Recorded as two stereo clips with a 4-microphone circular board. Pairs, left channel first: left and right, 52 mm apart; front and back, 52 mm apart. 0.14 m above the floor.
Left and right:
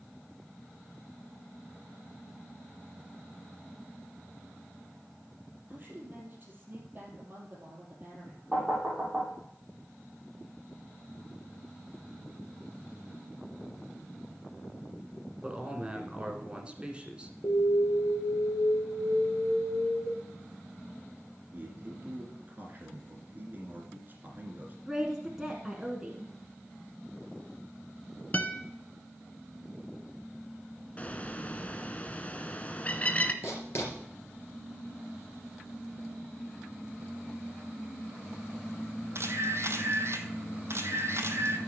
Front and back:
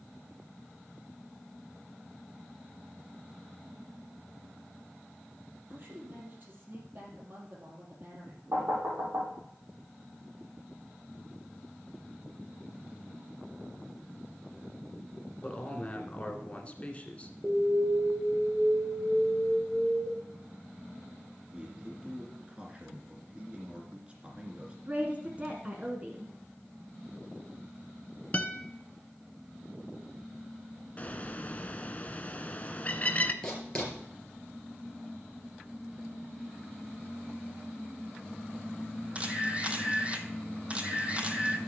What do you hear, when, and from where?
5.7 s a woman speaking: 135° right, 3.5 m
8.5 s knocking: 170° right, 4.5 m
15.4 s a man speaking: 35° right, 1.6 m
17.4 s an alarm: 85° left, 2.5 m
21.5 s a man speaking: 120° right, 1.9 m
24.9 s a woman speaking: 155° right, 1.2 m
28.3 s a guitar: 50° left, 0.6 m
31.0 s a bird: 45° left, 0.7 m
33.4 s writing: 75° left, 3 m
39.1 s a camera shutter: 115° right, 0.9 m